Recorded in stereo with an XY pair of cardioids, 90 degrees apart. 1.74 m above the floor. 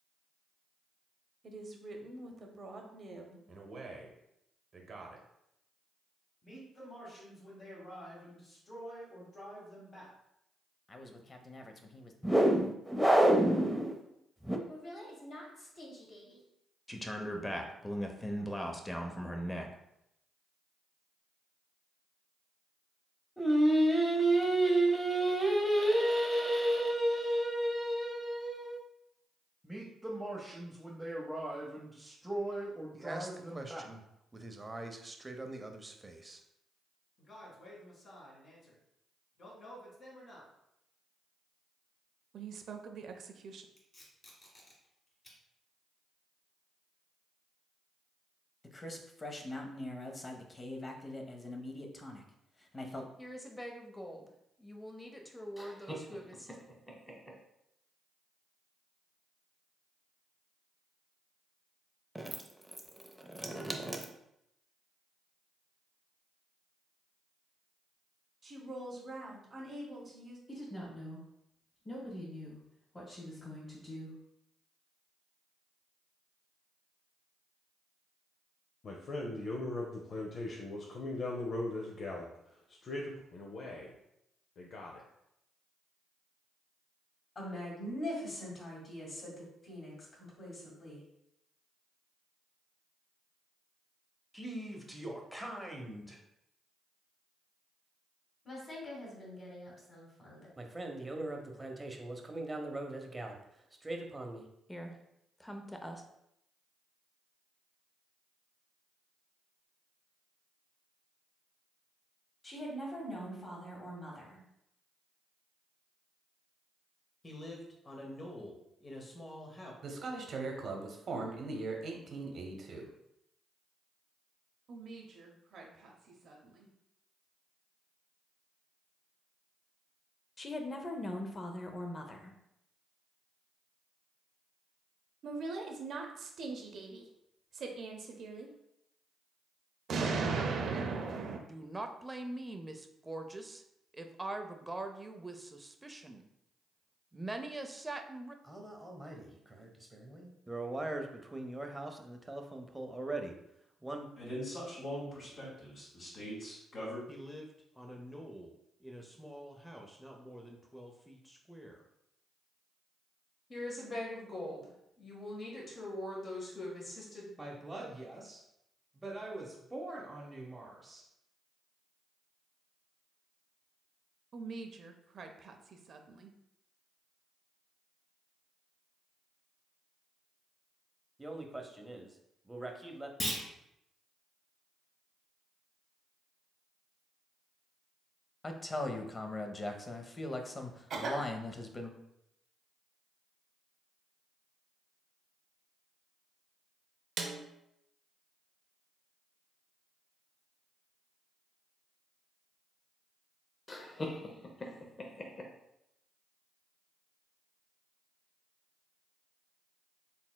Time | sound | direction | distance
1.4 | a woman speaking | 40° right | 0.9 m
3.5 | a man speaking | 45° right | 1.0 m
6.4 | a man speaking | 40° left | 1.9 m
10.9 | a man speaking | 35° left | 0.7 m
12.2 | a whoosh | straight ahead | 0.6 m
14.7 | a woman speaking | 55° left | 1.7 m
16.9 | a man speaking | 20° left | 0.8 m
23.4 | singing | 5° left | 0.8 m
29.6 | a man speaking | straight ahead | 0.7 m
32.9 | a man speaking | 20° right | 0.6 m
37.2 | a man speaking | 55° left | 1.9 m
42.3 | a woman speaking | 65° right | 0.5 m
43.8 | tape being pulled | 40° left | 1.7 m
48.6 | a man speaking | 30° left | 0.8 m
53.2 | a woman speaking | 20° left | 0.8 m
55.6 | laughter | 5° left | 1.2 m
62.1 | dripping | 5° right | 0.5 m
68.4 | a woman speaking | 35° right | 0.9 m
70.5 | a woman speaking | 25° left | 1.5 m
78.8 | a man speaking | 50° left | 0.6 m
83.3 | a man speaking | 70° left | 0.5 m
87.3 | a woman speaking | 50° left | 2 m
94.3 | a man speaking | 5° left | 0.9 m
98.5 | a woman speaking | 40° left | 2 m
100.6 | a man speaking | 15° right | 0.8 m
104.7 | a woman speaking | 15° left | 0.6 m
112.4 | a woman speaking | 35° left | 1.6 m
117.2 | a man speaking | 30° left | 0.8 m
119.8 | a man speaking | 50° right | 0.9 m
124.7 | a woman speaking | 60° right | 0.8 m
130.4 | a woman speaking | 40° left | 0.6 m
135.2 | a woman speaking | 60° right | 0.8 m
139.9 | an explosion | 65° right | 0.6 m
141.5 | a woman speaking | 15° right | 0.5 m
148.4 | a man speaking | 5° right | 1.2 m
150.5 | a man speaking | 10° right | 0.6 m
154.2 | a man speaking | 55° left | 1.8 m
157.1 | a man speaking | 5° left | 0.6 m
163.5 | a woman speaking | 45° left | 1.4 m
167.4 | a woman speaking | 15° right | 0.9 m
174.3 | a woman speaking | 55° right | 0.6 m
181.2 | a man speaking | 10° right | 0.8 m
183.2 | a clunk | 25° left | 1.7 m
188.4 | a man speaking | 30° left | 0.6 m
190.9 | a cough | 60° right | 1.1 m
197.2 | a snare drum | 60° right | 0.6 m
203.7 | laughter | 40° left | 0.6 m